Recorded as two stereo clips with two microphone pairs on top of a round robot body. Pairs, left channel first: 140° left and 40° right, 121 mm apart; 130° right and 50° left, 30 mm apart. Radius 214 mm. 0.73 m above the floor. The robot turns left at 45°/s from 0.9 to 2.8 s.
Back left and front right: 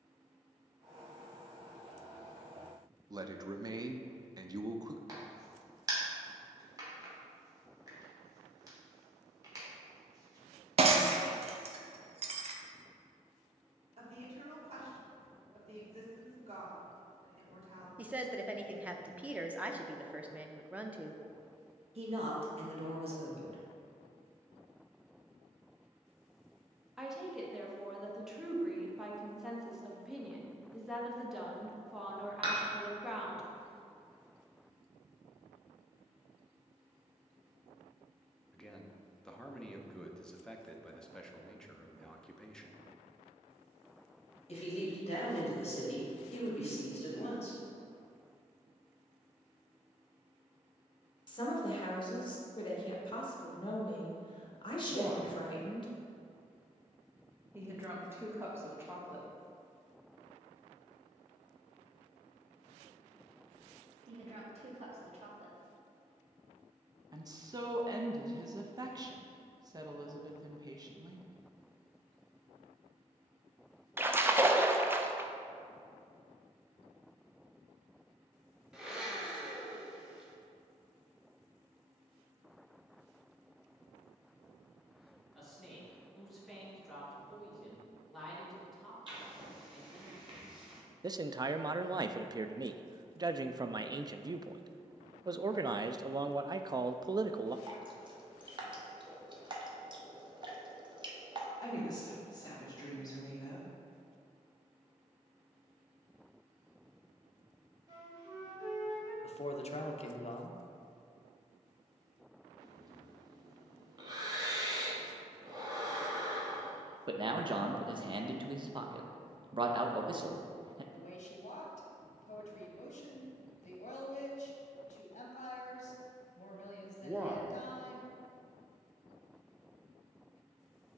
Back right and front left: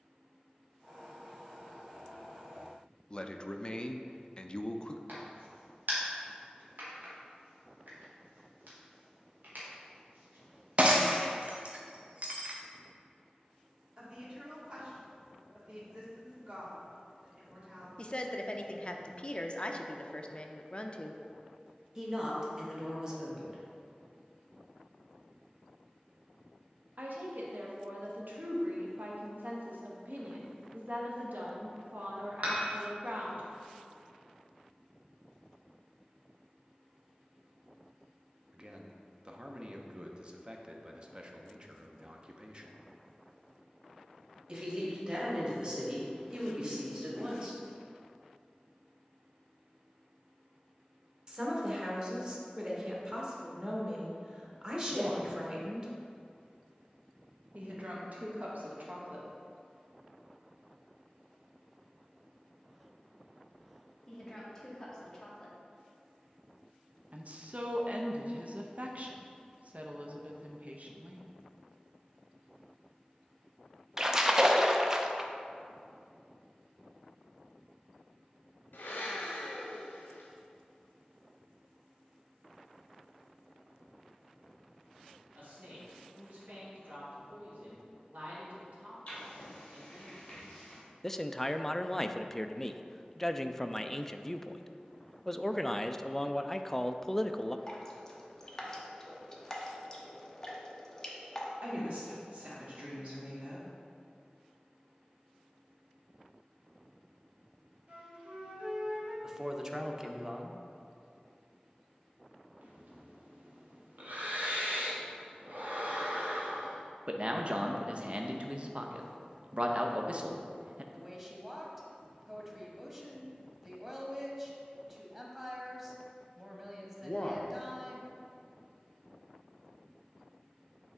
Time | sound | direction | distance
3.1 | a man speaking | 80° right | 0.6 m
5.1 | a crack | 25° left | 1.2 m
10.8 | breaking glass | straight ahead | 0.5 m
14.0 | a woman speaking | 10° right | 2 m
18.0 | a woman speaking | 100° right | 0.7 m
21.9 | a woman speaking | 20° right | 1.6 m
27.0 | a woman speaking | 45° left | 1.4 m
32.4 | dishes clattering | 5° left | 1.5 m
38.5 | a man speaking | 50° left | 0.9 m
44.5 | a woman speaking | 105° left | 1.6 m
51.3 | a woman speaking | 100° left | 1.4 m
54.9 | a man speaking | 30° left | 1.3 m
57.5 | a woman speaking | 25° left | 1.5 m
64.1 | a woman speaking | 60° right | 1.9 m
67.1 | a woman speaking | 15° left | 0.7 m
74.0 | a splash | straight ahead | 0.7 m
78.7 | a blender | 125° right | 0.6 m
85.3 | a man speaking | 50° left | 2 m
89.1 | writing | 85° right | 2 m
91.0 | a man speaking | 55° right | 0.5 m
97.7 | dripping | 65° right | 1.1 m
101.6 | a woman speaking | 85° left | 2 m
107.9 | a flute | 15° left | 2 m
109.2 | a man speaking | 115° left | 0.7 m
112.6 | breathing | 20° left | 1.0 m
117.1 | a man speaking | straight ahead | 0.7 m
120.9 | a woman speaking | 125° left | 1.2 m
127.0 | a man speaking | 100° right | 0.9 m